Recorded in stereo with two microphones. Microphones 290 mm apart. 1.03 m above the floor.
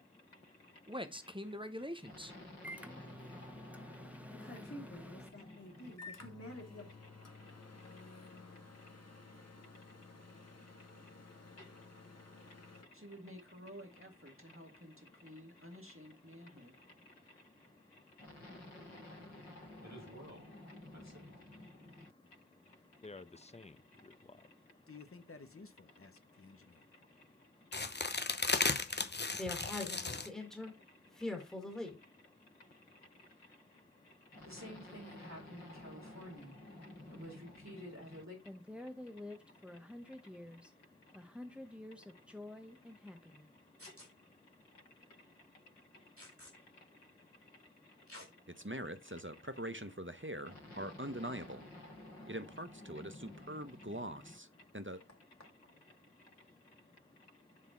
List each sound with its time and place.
0.9 s a man speaking: 20° right (ahead or behind), 0.7 m
2.6 s a microwave: 5° right (ahead or behind), 0.6 m
4.3 s a woman speaking: 45° left (ahead or behind), 3 m
6.0 s a microwave: 65° left (ahead or behind), 1.2 m
12.9 s a woman speaking: 50° right (ahead or behind), 1.8 m
19.8 s a man speaking: 75° right (ahead or behind), 3.5 m
23.0 s a man speaking: 25° left (ahead or behind), 0.6 m
24.9 s a man speaking: 55° left (ahead or behind), 0.6 m
27.7 s a crack: 40° left (ahead or behind), 0.7 m
29.4 s a man speaking: centre (ahead or behind), 1.8 m
34.4 s a woman speaking: 75° right (ahead or behind), 3.5 m
38.5 s a woman speaking: 5° right (ahead or behind), 0.8 m
43.8 s tearing paper: 55° right (ahead or behind), 2.5 m
48.5 s a man speaking: 45° right (ahead or behind), 0.7 m
55.1 s a crack: 75° left (ahead or behind), 2.5 m